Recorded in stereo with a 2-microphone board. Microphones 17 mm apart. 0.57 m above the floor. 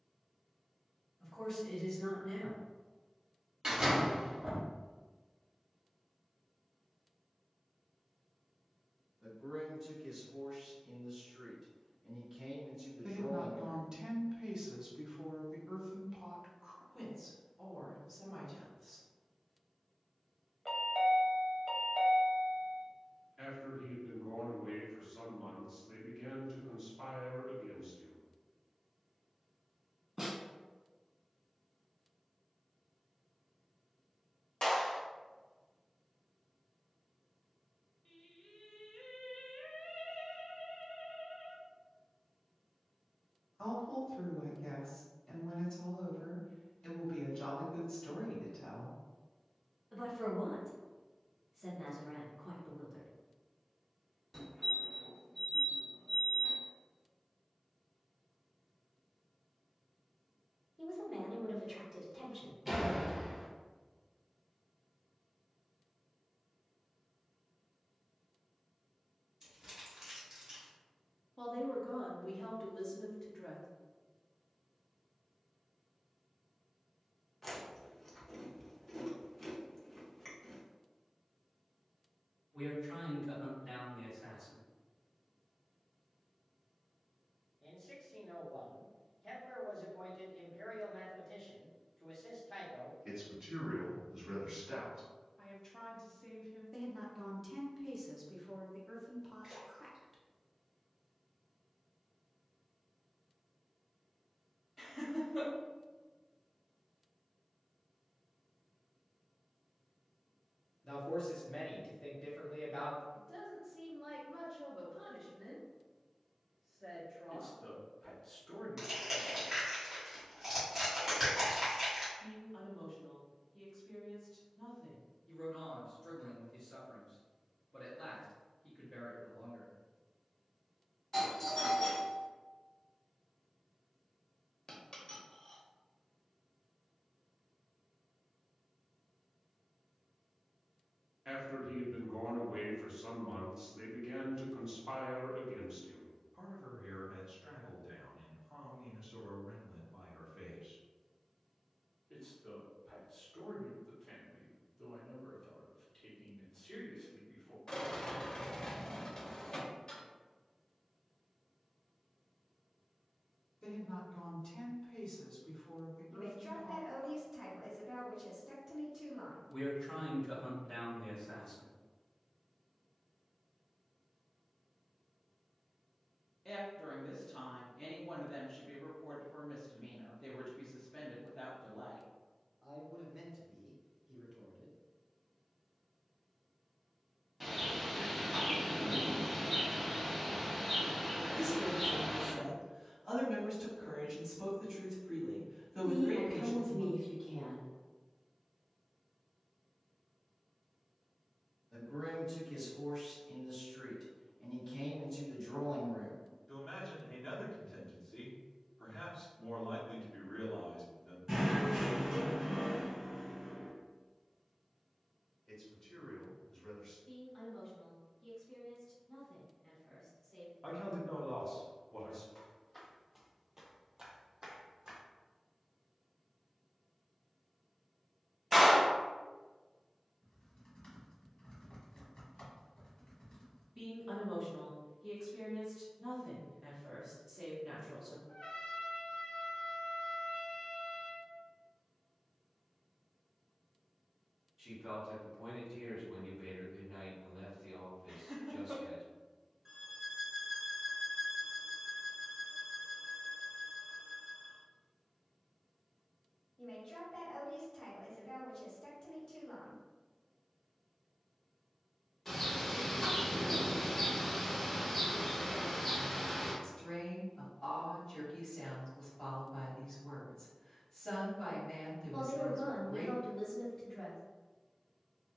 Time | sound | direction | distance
1.2 | a man speaking | 35° left (ahead or behind) | 1.3 m
3.6 | a door slam | 40° right (ahead or behind) | 1.3 m
9.2 | a man speaking | 15° right (ahead or behind) | 1.4 m
13.0 | a woman speaking | 40° right (ahead or behind) | 0.7 m
16.9 | a woman speaking | 5° right (ahead or behind) | 1.4 m
20.6 | a chime | 10° left (ahead or behind) | 0.6 m
23.4 | a man speaking | 20° right (ahead or behind) | 1.4 m
30.2 | a snare drum | 30° right (ahead or behind) | 0.8 m
34.6 | a clap | 50° left (ahead or behind) | 1.0 m
38.0 | singing | 50° left (ahead or behind) | 0.6 m
43.6 | a woman speaking | 45° left (ahead or behind) | 1.2 m
49.9 | a woman speaking | 5° right (ahead or behind) | 0.9 m
54.3 | a fire alarm | 10° left (ahead or behind) | 1.6 m
60.8 | a woman speaking | 25° right (ahead or behind) | 1.4 m
62.6 | a door slam | 5° right (ahead or behind) | 0.9 m
69.4 | crumpling | 35° right (ahead or behind) | 1.2 m
71.4 | a woman speaking | 30° left (ahead or behind) | 0.8 m
77.4 | chewing | 10° left (ahead or behind) | 0.7 m
82.5 | a man speaking | 25° right (ahead or behind) | 1.6 m
87.6 | a man speaking | 25° left (ahead or behind) | 1.0 m
93.0 | a man speaking | 40° right (ahead or behind) | 1.8 m
95.4 | a woman speaking | 25° left (ahead or behind) | 0.7 m
96.7 | a woman speaking | 5° right (ahead or behind) | 0.6 m
99.4 | a splash | 30° right (ahead or behind) | 1.3 m
104.8 | laughter | centre (ahead or behind) | 1.2 m
110.8 | a man speaking | 50° left (ahead or behind) | 1.1 m
113.1 | a woman speaking | 25° right (ahead or behind) | 1.3 m
117.3 | a man speaking | 20° left (ahead or behind) | 0.6 m
118.8 | crushing | 25° right (ahead or behind) | 1.3 m
122.2 | a woman speaking | 15° left (ahead or behind) | 1.0 m
125.3 | a man speaking | 10° left (ahead or behind) | 0.9 m
131.1 | a doorbell | 20° left (ahead or behind) | 1.1 m
134.7 | a dropped coin | 50° left (ahead or behind) | 0.6 m
141.2 | a man speaking | 35° right (ahead or behind) | 0.9 m
146.3 | a man speaking | 35° right (ahead or behind) | 0.9 m
152.1 | a man speaking | 30° left (ahead or behind) | 1.1 m
157.7 | a rattle | 50° left (ahead or behind) | 0.7 m
163.6 | a woman speaking | 45° left (ahead or behind) | 1.5 m
166.1 | a woman speaking | 25° right (ahead or behind) | 1.3 m
169.5 | a man speaking | 30° left (ahead or behind) | 1.7 m
176.4 | a woman speaking | 20° left (ahead or behind) | 0.6 m
182.6 | a man speaking | 20° right (ahead or behind) | 0.7 m
187.4 | a bird | 5° right (ahead or behind) | 0.9 m
191.3 | a woman speaking | 25° right (ahead or behind) | 1.9 m
195.8 | a woman speaking | 5° left (ahead or behind) | 1.5 m
201.7 | a man speaking | 15° left (ahead or behind) | 1.6 m
206.5 | a man speaking | 30° left (ahead or behind) | 1.1 m
211.3 | knocking | 30° right (ahead or behind) | 1.7 m
215.5 | a man speaking | 15° left (ahead or behind) | 1.4 m
217.1 | a woman speaking | 30° left (ahead or behind) | 1.5 m
220.6 | a man speaking | 10° left (ahead or behind) | 0.8 m
222.3 | footsteps | 25° left (ahead or behind) | 1.1 m
228.5 | a clap | 5° right (ahead or behind) | 0.7 m
230.2 | typing on a keyboard | 65° left (ahead or behind) | 1.1 m
233.8 | a woman speaking | 20° right (ahead or behind) | 1.1 m
238.3 | a trumpet | 70° left (ahead or behind) | 0.5 m
244.6 | a man speaking | 30° right (ahead or behind) | 1.6 m
248.1 | laughter | 45° right (ahead or behind) | 1.0 m
249.7 | a violin | 20° right (ahead or behind) | 0.7 m
256.6 | a woman speaking | 40° left (ahead or behind) | 1.2 m
262.2 | a bird | 20° left (ahead or behind) | 1.1 m
266.6 | a woman speaking | 40° left (ahead or behind) | 1.3 m
272.1 | a woman speaking | 20° left (ahead or behind) | 1.3 m